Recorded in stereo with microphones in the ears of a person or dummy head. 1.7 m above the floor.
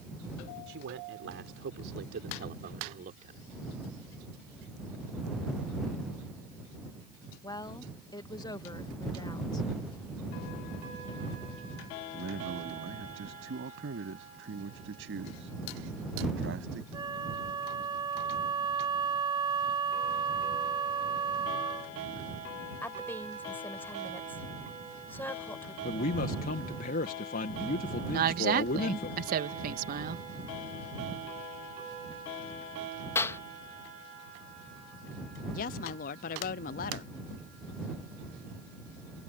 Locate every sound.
0.7 s a man speaking: 85° right; by 3.4 s 45° right (ahead or behind)
7.4 s a woman speaking: 25° left (ahead or behind)
12.1 s a man speaking: 75° right (ahead or behind)
16.9 s a flute: 25° right (ahead or behind)
22.8 s a woman speaking: 10° left (ahead or behind)
25.8 s a man speaking: 55° left (ahead or behind)
28.1 s a woman speaking: 55° right (ahead or behind)
33.1 s a clap: 15° left (ahead or behind)
35.5 s a woman speaking: 50° left (ahead or behind)